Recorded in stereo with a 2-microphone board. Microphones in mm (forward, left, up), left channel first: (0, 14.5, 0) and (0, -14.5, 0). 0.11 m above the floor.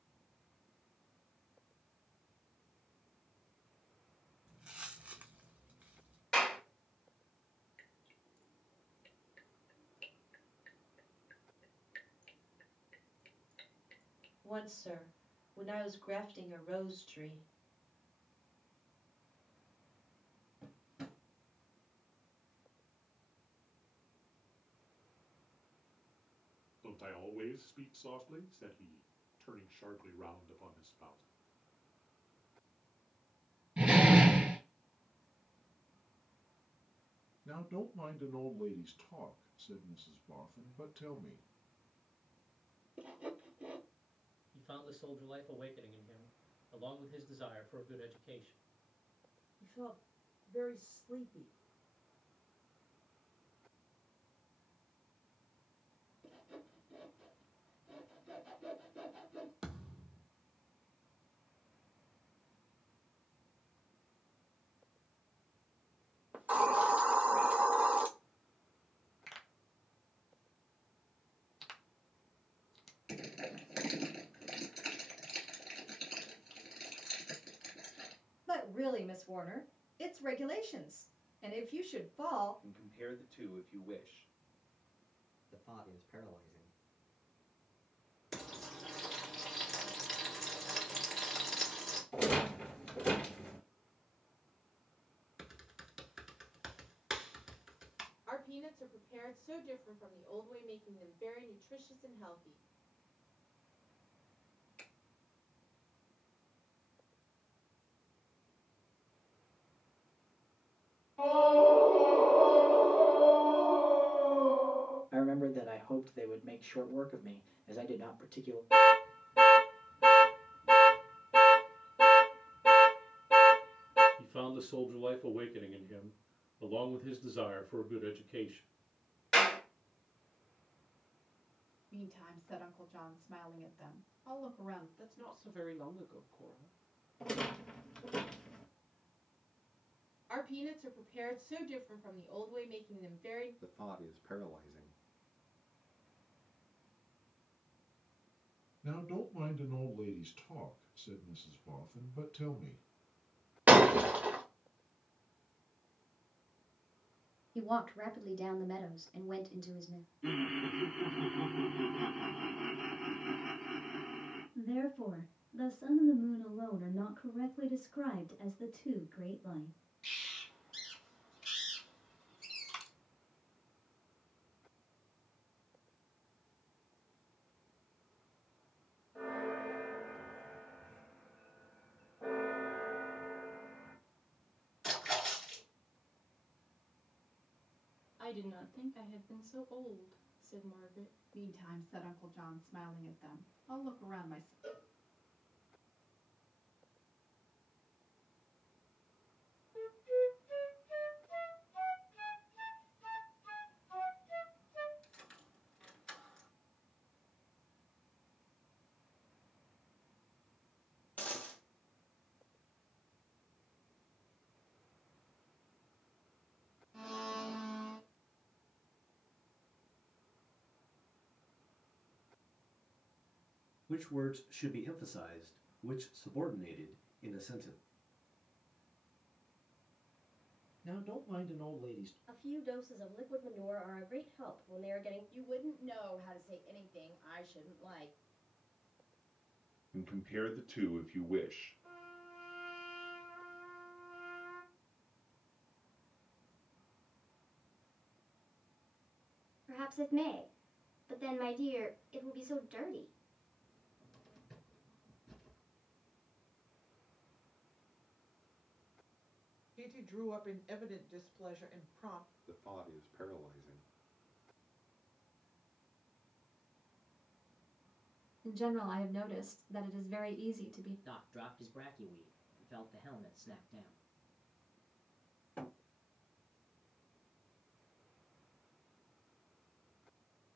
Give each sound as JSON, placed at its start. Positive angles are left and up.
{"t": 4.5, "sound": "footsteps", "side_deg": -20, "distance_m": 0.6}
{"t": 6.3, "sound": "a clap", "side_deg": 25, "distance_m": 1.3}
{"t": 7.8, "sound": "dripping", "side_deg": 40, "distance_m": 0.8}
{"t": 14.4, "sound": "a woman speaking", "side_deg": 10, "distance_m": 1.6}
{"t": 20.6, "sound": "a drawer", "side_deg": -10, "distance_m": 1.4}
{"t": 26.8, "sound": "a man speaking", "side_deg": 25, "distance_m": 1.7}
{"t": 33.8, "sound": "a door slam", "side_deg": -40, "distance_m": 1.5}
{"t": 37.5, "sound": "a man speaking", "side_deg": -5, "distance_m": 1.3}
{"t": 43.0, "sound": "sawing", "side_deg": -50, "distance_m": 0.7}
{"t": 44.5, "sound": "a man speaking", "side_deg": -15, "distance_m": 1.1}
{"t": 49.6, "sound": "a woman speaking", "side_deg": 25, "distance_m": 1.8}
{"t": 56.2, "sound": "sawing", "side_deg": -15, "distance_m": 1.7}
{"t": 59.6, "sound": "a thud", "side_deg": -20, "distance_m": 0.9}
{"t": 66.3, "sound": "a hiss", "side_deg": -70, "distance_m": 0.6}
{"t": 69.3, "sound": "a pop", "side_deg": 10, "distance_m": 0.8}
{"t": 73.1, "sound": "crushing", "side_deg": 5, "distance_m": 2.0}
{"t": 78.5, "sound": "a woman speaking", "side_deg": 25, "distance_m": 1.4}
{"t": 82.6, "sound": "a man speaking", "side_deg": 25, "distance_m": 1.3}
{"t": 85.5, "sound": "a man speaking", "side_deg": 40, "distance_m": 2.0}
{"t": 88.3, "sound": "frying", "side_deg": 10, "distance_m": 1.8}
{"t": 92.1, "sound": "a rattle", "side_deg": 40, "distance_m": 2.0}
{"t": 95.4, "sound": "typing on a keyboard", "side_deg": -15, "distance_m": 0.8}
{"t": 98.3, "sound": "a woman speaking", "side_deg": 30, "distance_m": 1.8}
{"t": 104.8, "sound": "a finger snap", "side_deg": 55, "distance_m": 1.5}
{"t": 111.2, "sound": "a scream", "side_deg": 40, "distance_m": 1.4}
{"t": 115.1, "sound": "a man speaking", "side_deg": 40, "distance_m": 1.3}
{"t": 118.7, "sound": "an alarm", "side_deg": 30, "distance_m": 1.1}
{"t": 124.2, "sound": "a man speaking", "side_deg": -25, "distance_m": 1.7}
{"t": 129.3, "sound": "a clap", "side_deg": 25, "distance_m": 1.6}
{"t": 131.9, "sound": "a woman speaking", "side_deg": 20, "distance_m": 1.7}
{"t": 135.0, "sound": "a woman speaking", "side_deg": -20, "distance_m": 1.5}
{"t": 137.2, "sound": "a rattle", "side_deg": 25, "distance_m": 0.7}
{"t": 140.3, "sound": "a woman speaking", "side_deg": -35, "distance_m": 1.3}
{"t": 143.6, "sound": "a man speaking", "side_deg": 0, "distance_m": 1.1}
{"t": 148.8, "sound": "a man speaking", "side_deg": 40, "distance_m": 2.0}
{"t": 153.7, "sound": "breaking glass", "side_deg": -70, "distance_m": 0.7}
{"t": 157.6, "sound": "a woman speaking", "side_deg": 10, "distance_m": 1.1}
{"t": 160.2, "sound": "laughter", "side_deg": 5, "distance_m": 1.5}
{"t": 164.6, "sound": "a woman speaking", "side_deg": 20, "distance_m": 1.2}
{"t": 170.0, "sound": "a bird", "side_deg": 15, "distance_m": 1.8}
{"t": 172.7, "sound": "a dropped coin", "side_deg": 5, "distance_m": 1.0}
{"t": 179.2, "sound": "a bell", "side_deg": 65, "distance_m": 1.3}
{"t": 184.8, "sound": "a splash", "side_deg": 20, "distance_m": 1.8}
{"t": 188.2, "sound": "a woman speaking", "side_deg": 10, "distance_m": 1.7}
{"t": 191.3, "sound": "a woman speaking", "side_deg": 30, "distance_m": 1.2}
{"t": 194.6, "sound": "a cowbell", "side_deg": 30, "distance_m": 1.1}
{"t": 199.8, "sound": "a flute", "side_deg": 70, "distance_m": 0.7}
{"t": 205.0, "sound": "keys jangling", "side_deg": 25, "distance_m": 1.0}
{"t": 211.2, "sound": "a dropped coin", "side_deg": 65, "distance_m": 1.5}
{"t": 216.9, "sound": "a blender", "side_deg": -10, "distance_m": 1.1}
{"t": 223.9, "sound": "a man speaking", "side_deg": 25, "distance_m": 2.0}
{"t": 230.8, "sound": "a man speaking", "side_deg": 25, "distance_m": 1.7}
{"t": 232.3, "sound": "a woman speaking", "side_deg": -5, "distance_m": 1.8}
{"t": 235.3, "sound": "a woman speaking", "side_deg": 25, "distance_m": 1.4}
{"t": 239.9, "sound": "a man speaking", "side_deg": -10, "distance_m": 1.6}
{"t": 241.8, "sound": "a trumpet", "side_deg": 15, "distance_m": 1.7}
{"t": 249.7, "sound": "a woman speaking", "side_deg": -30, "distance_m": 1.3}
{"t": 253.6, "sound": "a cupboard door", "side_deg": 10, "distance_m": 1.9}
{"t": 259.8, "sound": "a woman speaking", "side_deg": -15, "distance_m": 1.3}
{"t": 262.5, "sound": "a man speaking", "side_deg": 5, "distance_m": 1.3}
{"t": 268.4, "sound": "a woman speaking", "side_deg": 15, "distance_m": 1.5}
{"t": 271.1, "sound": "a man speaking", "side_deg": 10, "distance_m": 1.9}
{"t": 275.6, "sound": "a thud", "side_deg": 85, "distance_m": 1.4}